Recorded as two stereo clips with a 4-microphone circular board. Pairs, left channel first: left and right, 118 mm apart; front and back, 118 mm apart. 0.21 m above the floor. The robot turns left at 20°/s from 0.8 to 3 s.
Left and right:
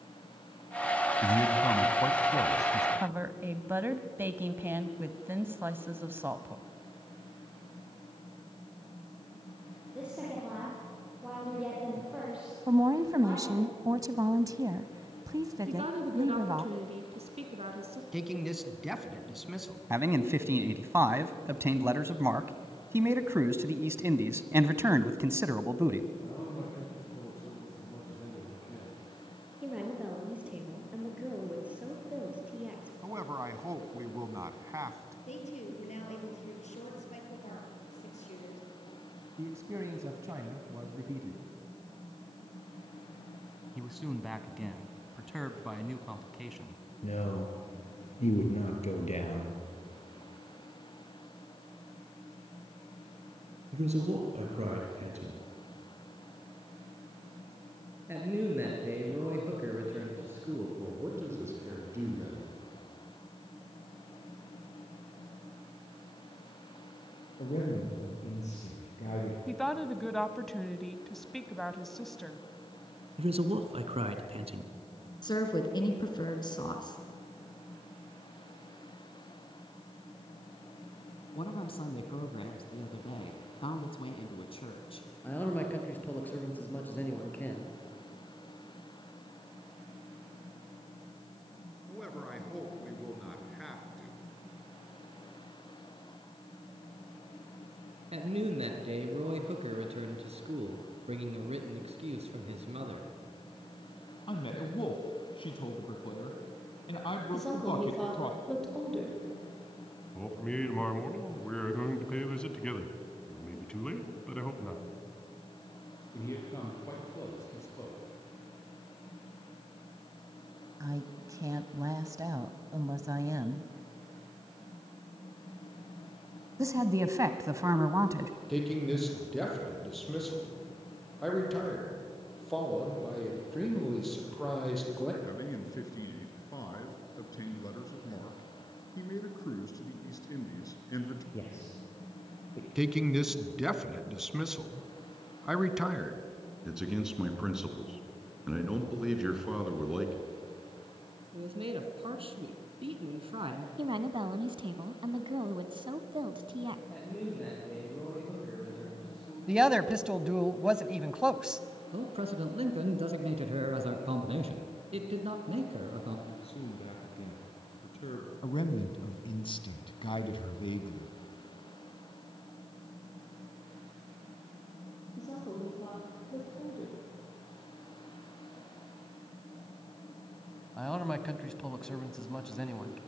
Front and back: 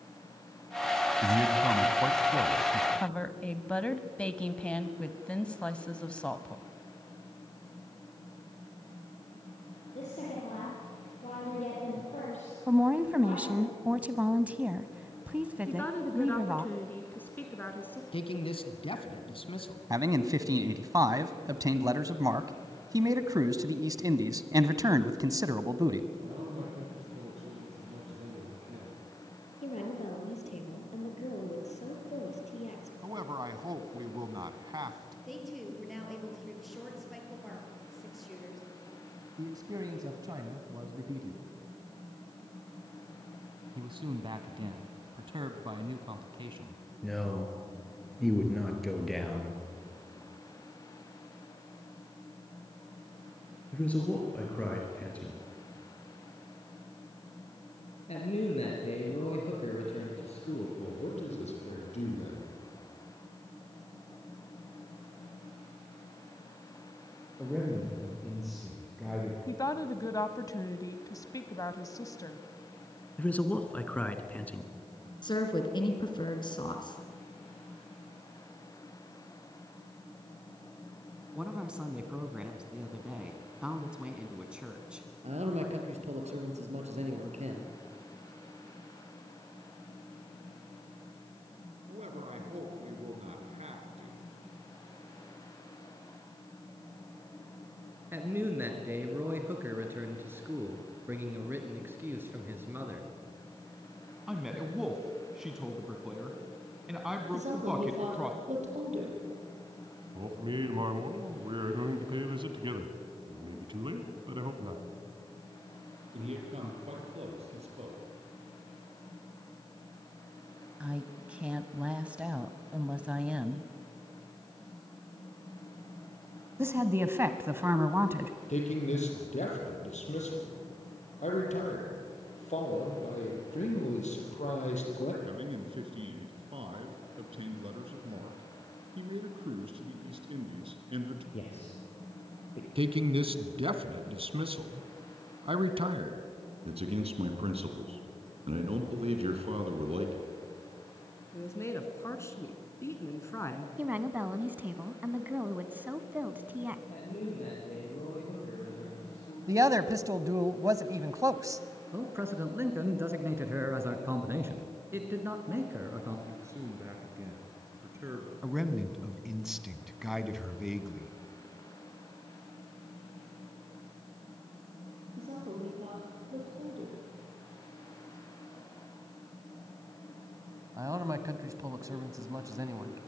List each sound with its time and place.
1.2 s a man speaking: 120° left, 1.2 m; by 2.9 s 90° left, 1.2 m
3.0 s a woman speaking: 60° right, 1.1 m
9.9 s a woman speaking: 10° right, 6 m
12.7 s a woman speaking: 115° right, 1.1 m
15.7 s a woman speaking: 75° right, 2 m
18.1 s a man speaking: 5° right, 2 m
19.9 s a man speaking: 145° right, 1.2 m
26.2 s a man speaking: 155° left, 6.5 m
29.6 s a woman speaking: 10° right, 5 m
33.0 s a man speaking: 145° right, 1.7 m
35.3 s a woman speaking: 90° left, 5.5 m
39.4 s a man speaking: 140° right, 1.6 m
43.8 s a man speaking: straight behind, 1.3 m
47.0 s a man speaking: 90° left, 4 m
53.7 s a man speaking: 80° right, 3.5 m
58.1 s a man speaking: 20° right, 4 m
60.8 s a man speaking: 25° right, 7 m
67.4 s a man speaking: 90° left, 4.5 m
69.5 s a woman speaking: 5° left, 1.0 m
73.2 s a man speaking: 75° right, 2 m
75.2 s a woman speaking: 45° left, 3 m
81.3 s a woman speaking: 100° left, 1.9 m
85.2 s a man speaking: 165° left, 3.5 m
91.9 s a man speaking: straight behind, 4 m
98.1 s a man speaking: 110° right, 3 m
104.3 s a man speaking: 95° left, 2 m
107.3 s a woman speaking: 175° left, 7.5 m
110.2 s a man speaking: 170° left, 2 m
116.1 s a man speaking: 155° left, 5.5 m
120.8 s a woman speaking: 110° right, 1.1 m
126.6 s a woman speaking: 130° right, 1.3 m
128.5 s a man speaking: straight ahead, 6 m
135.2 s a man speaking: 145° left, 3 m
141.3 s a man speaking: 25° left, 3.5 m
142.8 s a man speaking: 175° right, 1.6 m
146.7 s a man speaking: 175° right, 3 m
151.3 s a man speaking: 65° right, 2.5 m
153.8 s a woman speaking: 110° right, 1.4 m
156.9 s a man speaking: 15° left, 7 m
159.5 s a woman speaking: 165° right, 1.1 m
161.9 s a man speaking: 115° right, 3 m
166.3 s a man speaking: 115° left, 3 m
168.4 s a man speaking: 95° left, 1.4 m
175.2 s a woman speaking: 145° left, 4.5 m
180.8 s a man speaking: 170° left, 1.7 m